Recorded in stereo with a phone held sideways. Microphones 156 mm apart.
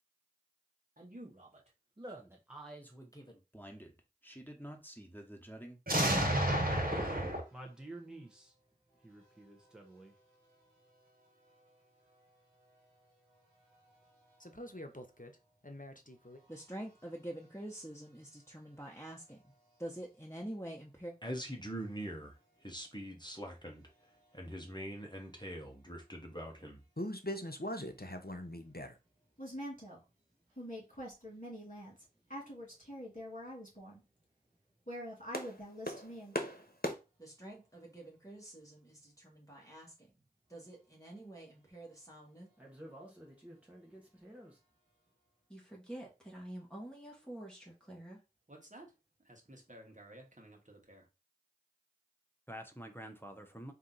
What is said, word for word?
And you, Robert, learn that eyes were given. Blinded, she did not see that the jutting... My dear niece, he repeated steadily. Suppose we are both good and merited equally. The strength of a given criticism is determined by asking, does it in any way impair... As he drew near, his speed slackened, and his mane and tail drifted about him. Whose business was it to have learned Mead better? Was Manto, who made quest through many lands, afterwards tarried there where I was born. Whereof I would thou list to me and... The strength of a given criticism is determined by asking, does it in any way impair the soundness? I observe also that you have turned against potatoes. You forget that I am only a forester, Clara. What's that? Asked Miss Berengaria, coming up to the pair. To ask my grandfather from...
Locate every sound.
1.0 s a man speaking: 60° right (ahead or behind), 1.1 m; by 3.4 s 30° left (ahead or behind), 0.9 m
3.5 s a man speaking: 10° left (ahead or behind), 0.7 m
5.9 s an explosion: 65° right (ahead or behind), 1.0 m
7.5 s a man speaking: 5° right (ahead or behind), 0.7 m
14.4 s a man speaking: 55° left (ahead or behind), 0.6 m
16.5 s a woman speaking: 15° left (ahead or behind), 0.5 m
21.2 s a man speaking: 25° left (ahead or behind), 1.0 m
27.0 s a man speaking: 75° left (ahead or behind), 0.6 m
29.4 s a woman speaking: 50° left (ahead or behind), 2.5 m
35.3 s a clap: 70° left (ahead or behind), 0.8 m
37.2 s a woman speaking: 20° left (ahead or behind), 1.7 m
42.6 s a man speaking: 10° right (ahead or behind), 1.2 m
45.5 s a woman speaking: 5° left (ahead or behind), 1.5 m
48.5 s a man speaking: 50° right (ahead or behind), 1.1 m
52.5 s a man speaking: 15° left (ahead or behind), 0.7 m